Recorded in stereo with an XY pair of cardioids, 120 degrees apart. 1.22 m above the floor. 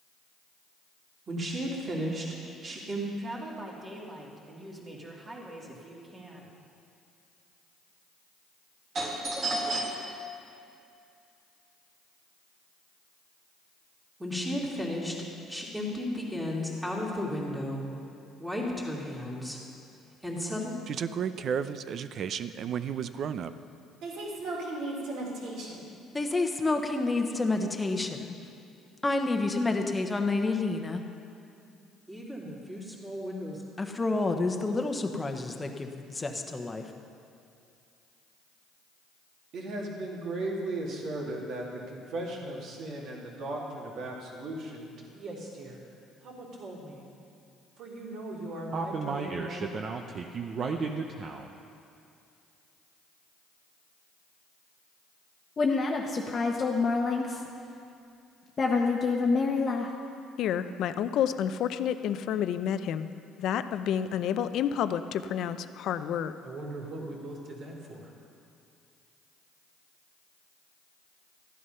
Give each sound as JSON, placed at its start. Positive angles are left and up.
{"t": 1.3, "sound": "a woman speaking", "azimuth_deg": -35, "distance_m": 3.0}
{"t": 3.2, "sound": "a woman speaking", "azimuth_deg": -30, "distance_m": 2.5}
{"t": 8.9, "sound": "a doorbell", "azimuth_deg": -40, "distance_m": 2.5}
{"t": 14.2, "sound": "a woman speaking", "azimuth_deg": -5, "distance_m": 3.0}
{"t": 20.9, "sound": "a man speaking", "azimuth_deg": -55, "distance_m": 0.6}
{"t": 24.0, "sound": "a woman speaking", "azimuth_deg": -70, "distance_m": 3.5}
{"t": 26.1, "sound": "a woman speaking", "azimuth_deg": 10, "distance_m": 1.1}
{"t": 32.1, "sound": "a woman speaking", "azimuth_deg": -15, "distance_m": 3.0}
{"t": 33.8, "sound": "a woman speaking", "azimuth_deg": 15, "distance_m": 1.1}
{"t": 39.5, "sound": "a man speaking", "azimuth_deg": -60, "distance_m": 2.5}
{"t": 45.1, "sound": "a woman speaking", "azimuth_deg": -65, "distance_m": 3.5}
{"t": 48.7, "sound": "a man speaking", "azimuth_deg": -45, "distance_m": 0.7}
{"t": 55.6, "sound": "a woman speaking", "azimuth_deg": 30, "distance_m": 1.0}
{"t": 60.4, "sound": "a woman speaking", "azimuth_deg": 65, "distance_m": 0.6}
{"t": 66.4, "sound": "a man speaking", "azimuth_deg": -55, "distance_m": 3.0}